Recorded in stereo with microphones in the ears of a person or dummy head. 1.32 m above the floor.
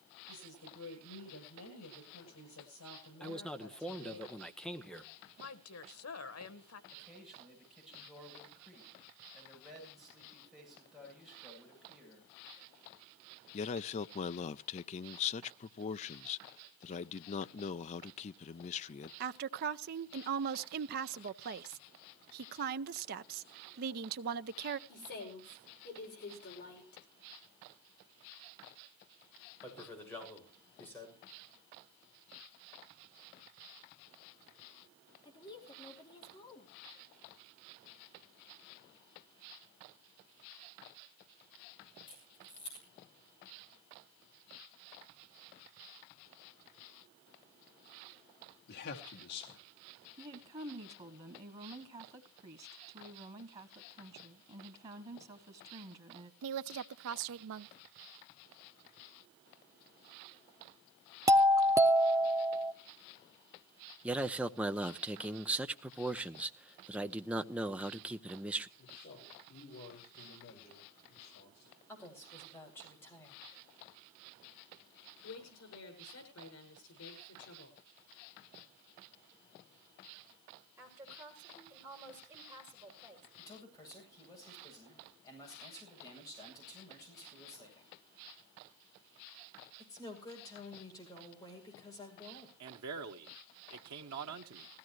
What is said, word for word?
This is the great need of many of the countries of South America. I was not informed of it when I came here. My dear sir, I am in fact... Occasionally the kitchen door would creak, and the red and sleepy face of Daryushka would appear. Yet I felt my love taking such proportions that I did not know how to keep it a mystery. After crossing an almost impassable place, he climbed the steps leading to one of the characters. He sings, it is his delight. I prefer the jungle, he said. I believe that nobody is home. We have to decide. He had come, he told them, a Roman Catholic priest to a Roman Catholic country, and had found himself a stranger in it. And he lifted up the prostrate monk. Yet I felt my love taking such proportions that I did not know how to keep it a mystery. Abbas was about to retire. Wait until they are beset by them is to beg for trouble. After crossing an almost impassable place, he told the purser he was his prisoner and must answer the damage done to two merchants who were slaving. It's no good telling you to go away because I won't. And verily, it came not unto me.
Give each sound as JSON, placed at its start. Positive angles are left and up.
{"t": 0.3, "sound": "a woman speaking", "side_deg": 80, "distance_m": 9.0}
{"t": 3.2, "sound": "a man speaking", "side_deg": 5, "distance_m": 1.2}
{"t": 5.4, "sound": "a woman speaking", "side_deg": 75, "distance_m": 1.5}
{"t": 6.9, "sound": "a man speaking", "side_deg": -5, "distance_m": 9.5}
{"t": 13.5, "sound": "a man speaking", "side_deg": 35, "distance_m": 0.5}
{"t": 19.2, "sound": "a woman speaking", "side_deg": -55, "distance_m": 0.6}
{"t": 24.9, "sound": "a woman speaking", "side_deg": 50, "distance_m": 6.0}
{"t": 29.6, "sound": "a man speaking", "side_deg": 10, "distance_m": 7.0}
{"t": 35.2, "sound": "a woman speaking", "side_deg": 20, "distance_m": 3.5}
{"t": 42.1, "sound": "a camera shutter", "side_deg": 25, "distance_m": 7.0}
{"t": 48.7, "sound": "a man speaking", "side_deg": 60, "distance_m": 2.0}
{"t": 50.2, "sound": "a woman speaking", "side_deg": -25, "distance_m": 1.0}
{"t": 56.4, "sound": "a woman speaking", "side_deg": -75, "distance_m": 0.6}
{"t": 61.3, "sound": "a doorbell", "side_deg": -15, "distance_m": 0.5}
{"t": 64.0, "sound": "a man speaking", "side_deg": -10, "distance_m": 0.7}
{"t": 68.8, "sound": "a man speaking", "side_deg": 50, "distance_m": 6.0}
{"t": 71.9, "sound": "a woman speaking", "side_deg": 10, "distance_m": 6.0}
{"t": 75.2, "sound": "a woman speaking", "side_deg": 80, "distance_m": 6.5}
{"t": 80.8, "sound": "a woman speaking", "side_deg": -15, "distance_m": 7.0}
{"t": 83.4, "sound": "a man speaking", "side_deg": 20, "distance_m": 9.0}
{"t": 89.8, "sound": "a woman speaking", "side_deg": 20, "distance_m": 7.0}
{"t": 92.6, "sound": "a man speaking", "side_deg": -70, "distance_m": 1.2}